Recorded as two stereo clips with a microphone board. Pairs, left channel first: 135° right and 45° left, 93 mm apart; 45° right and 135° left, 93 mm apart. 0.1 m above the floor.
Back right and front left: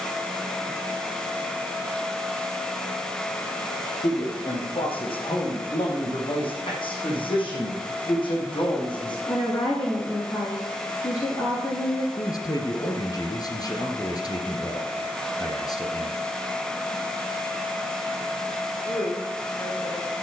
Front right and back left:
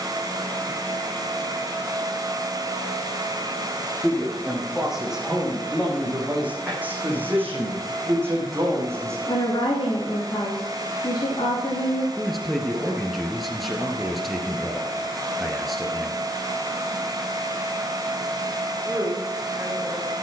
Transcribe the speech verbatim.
Hewitt and Fawcett's home London device exposition, which adorns his... When arriving at your house, you should offer him... Please take your organ, Judy, since your uncle is taking bath. I asked at him. You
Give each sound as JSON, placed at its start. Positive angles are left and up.
{"t": 4.0, "sound": "a man speaking", "azimuth_deg": -135, "distance_m": 4.5}
{"t": 9.3, "sound": "a woman speaking", "azimuth_deg": -85, "distance_m": 5.5}
{"t": 12.2, "sound": "a man speaking", "azimuth_deg": -135, "distance_m": 2.5}
{"t": 18.9, "sound": "a woman speaking", "azimuth_deg": -140, "distance_m": 4.0}